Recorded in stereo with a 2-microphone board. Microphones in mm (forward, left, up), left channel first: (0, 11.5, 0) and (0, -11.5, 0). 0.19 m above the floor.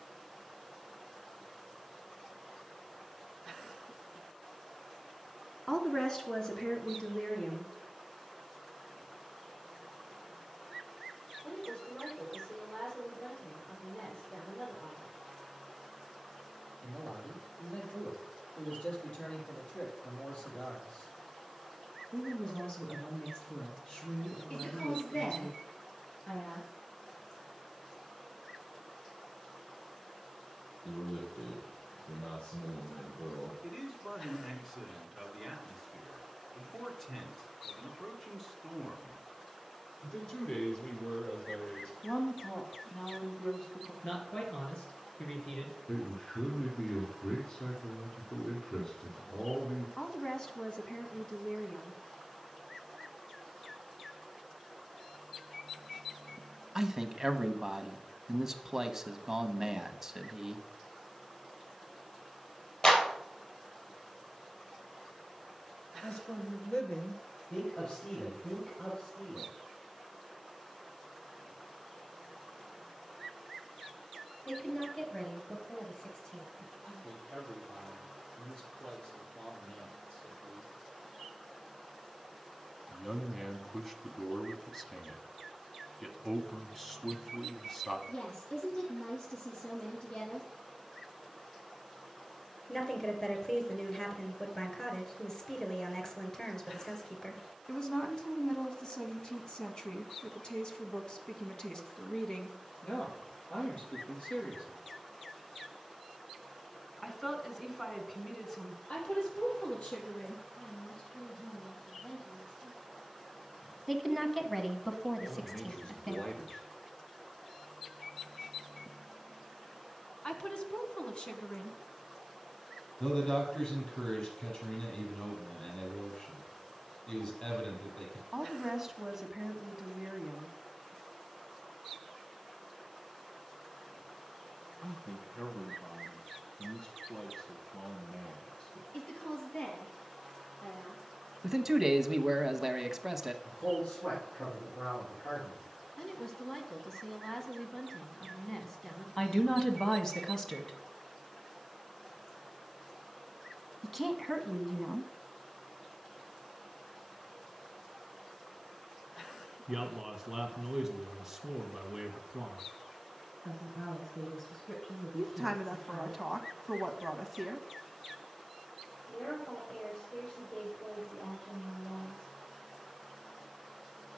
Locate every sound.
5.7 s a woman speaking: 20° left (ahead or behind), 2 m; by 7.7 s 45° left (ahead or behind), 3 m
11.4 s a woman speaking: 50° left (ahead or behind), 7 m
16.8 s a man speaking: 65° left (ahead or behind), 4.5 m
22.1 s a woman speaking: 50° left (ahead or behind), 2 m
24.5 s a woman speaking: 55° left (ahead or behind), 4.5 m
30.9 s a man speaking: 65° left (ahead or behind), 3 m
33.6 s a man speaking: 15° left (ahead or behind), 2 m
40.0 s a man speaking: 50° left (ahead or behind), 5 m
42.0 s a woman speaking: 30° left (ahead or behind), 1.4 m
44.0 s a man speaking: 65° left (ahead or behind), 4 m
45.9 s a man speaking: 30° left (ahead or behind), 2.5 m
50.0 s a woman speaking: 35° left (ahead or behind), 1.4 m
56.8 s a man speaking: 15° right (ahead or behind), 1.0 m
62.8 s a clap: 30° left (ahead or behind), 3.5 m
66.0 s a woman speaking: 60° left (ahead or behind), 3 m
67.5 s a man speaking: 40° left (ahead or behind), 4 m
74.5 s a woman speaking: 30° left (ahead or behind), 4.5 m
76.8 s a man speaking: 45° left (ahead or behind), 4.5 m
82.9 s a man speaking: 20° left (ahead or behind), 1.4 m
88.1 s a woman speaking: 70° left (ahead or behind), 5 m
92.7 s a woman speaking: 25° left (ahead or behind), 3 m
97.7 s a woman speaking: 40° left (ahead or behind), 1.7 m
102.8 s a man speaking: 65° left (ahead or behind), 4 m
107.0 s a woman speaking: 15° left (ahead or behind), 2 m
108.9 s a woman speaking: 70° left (ahead or behind), 4.5 m
110.5 s a woman speaking: 40° left (ahead or behind), 5 m
113.9 s a woman speaking: 5° left (ahead or behind), 1.3 m
115.2 s a man speaking: 45° left (ahead or behind), 3 m
120.2 s a woman speaking: 50° left (ahead or behind), 1.5 m
123.0 s a man speaking: 40° left (ahead or behind), 5 m
128.3 s a woman speaking: 10° right (ahead or behind), 1.4 m
134.8 s a man speaking: 30° left (ahead or behind), 1.5 m
138.9 s a woman speaking: 60° left (ahead or behind), 4.5 m
141.4 s a man speaking: 15° right (ahead or behind), 1.0 m
143.4 s a man speaking: 60° left (ahead or behind), 6.5 m
146.0 s a woman speaking: 20° left (ahead or behind), 1.9 m
149.2 s a woman speaking: 30° left (ahead or behind), 1.5 m
153.8 s a woman speaking: 5° left (ahead or behind), 1.2 m
159.7 s a man speaking: 5° right (ahead or behind), 1.8 m
163.4 s a woman speaking: 15° left (ahead or behind), 2.5 m
165.1 s a woman speaking: 5° left (ahead or behind), 1.4 m
169.1 s a woman speaking: 40° left (ahead or behind), 6 m